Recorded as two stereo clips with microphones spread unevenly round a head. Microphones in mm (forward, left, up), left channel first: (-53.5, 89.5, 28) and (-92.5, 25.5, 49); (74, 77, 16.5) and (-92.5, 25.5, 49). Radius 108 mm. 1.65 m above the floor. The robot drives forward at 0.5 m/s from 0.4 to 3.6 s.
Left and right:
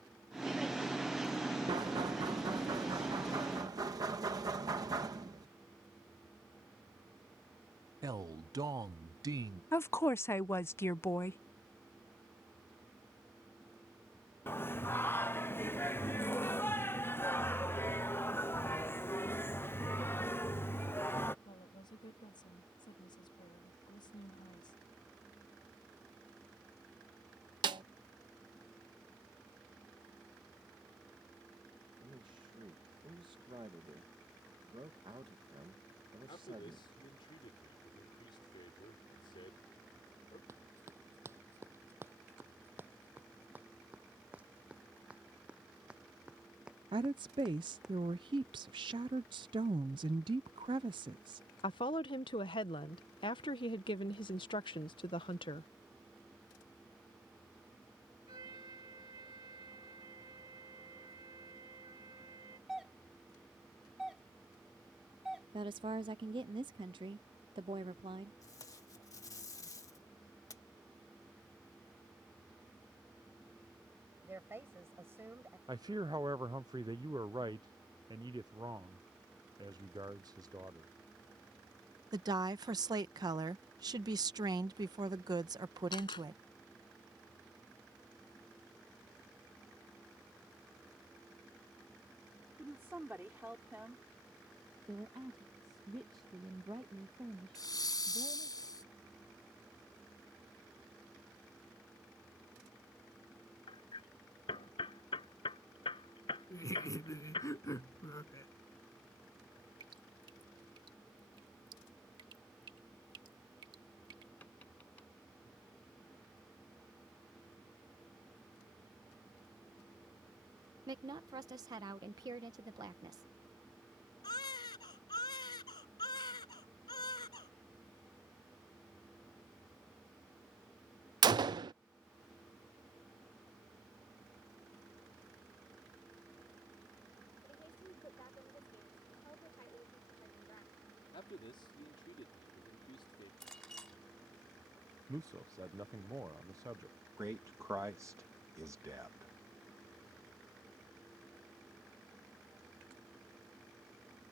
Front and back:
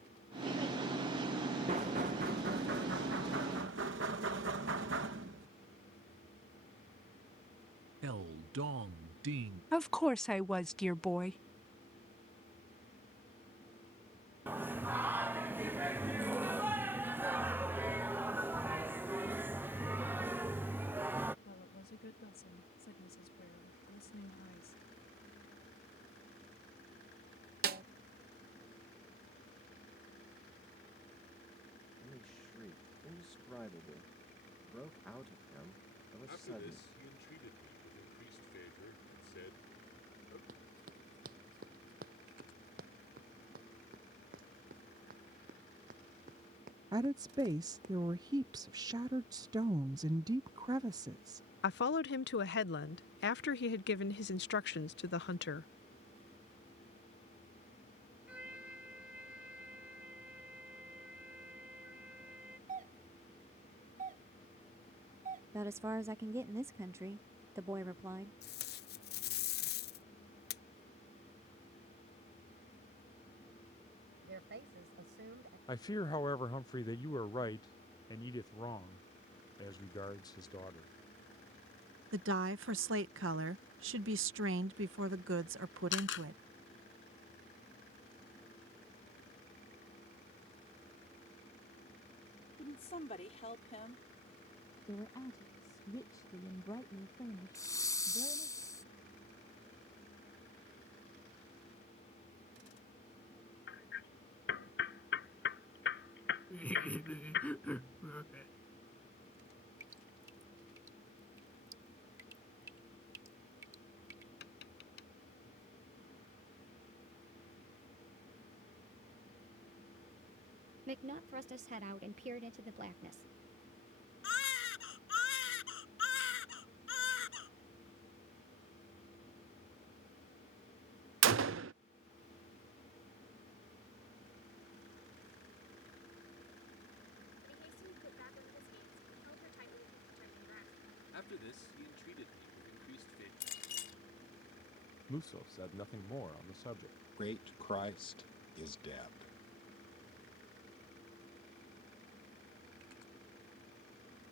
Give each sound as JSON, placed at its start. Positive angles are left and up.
{"t": 1.7, "sound": "knocking", "azimuth_deg": -105}
{"t": 8.0, "sound": "a man speaking", "azimuth_deg": -155}
{"t": 9.7, "sound": "a woman speaking", "azimuth_deg": 115}
{"t": 14.5, "sound": "singing", "azimuth_deg": 120}
{"t": 21.4, "sound": "a woman speaking", "azimuth_deg": 40}
{"t": 27.6, "sound": "a snare drum", "azimuth_deg": -115}
{"t": 32.0, "sound": "a man speaking", "azimuth_deg": -75}
{"t": 36.3, "sound": "a man speaking", "azimuth_deg": 30}
{"t": 40.5, "sound": "running footsteps", "azimuth_deg": -135}
{"t": 46.9, "sound": "a woman speaking", "azimuth_deg": -95}
{"t": 51.6, "sound": "a woman speaking", "azimuth_deg": 25}
{"t": 58.3, "sound": "a trumpet", "azimuth_deg": -85}
{"t": 62.7, "sound": "a doorbell", "azimuth_deg": 155}
{"t": 65.5, "sound": "a woman speaking", "azimuth_deg": -85}
{"t": 68.4, "sound": "tape being pulled", "azimuth_deg": -15}
{"t": 74.2, "sound": "a woman speaking", "azimuth_deg": -175}
{"t": 75.7, "sound": "a man speaking", "azimuth_deg": -55}
{"t": 82.1, "sound": "a woman speaking", "azimuth_deg": -135}
{"t": 85.9, "sound": "a camera shutter", "azimuth_deg": 10}
{"t": 92.6, "sound": "a woman speaking", "azimuth_deg": -45}
{"t": 94.9, "sound": "a woman speaking", "azimuth_deg": -60}
{"t": 97.5, "sound": "a hiss", "azimuth_deg": 90}
{"t": 103.7, "sound": "hammering", "azimuth_deg": 30}
{"t": 106.5, "sound": "laughter", "azimuth_deg": 100}
{"t": 109.8, "sound": "dripping", "azimuth_deg": -85}
{"t": 114.4, "sound": "tapping", "azimuth_deg": -25}
{"t": 120.9, "sound": "a woman speaking", "azimuth_deg": -115}
{"t": 124.2, "sound": "a baby crying", "azimuth_deg": 5}
{"t": 131.2, "sound": "a gunshot", "azimuth_deg": -140}
{"t": 137.4, "sound": "a woman speaking", "azimuth_deg": -15}
{"t": 141.1, "sound": "a man speaking", "azimuth_deg": 20}
{"t": 143.4, "sound": "a clink", "azimuth_deg": -35}
{"t": 145.1, "sound": "a man speaking", "azimuth_deg": -55}
{"t": 147.2, "sound": "a man speaking", "azimuth_deg": -50}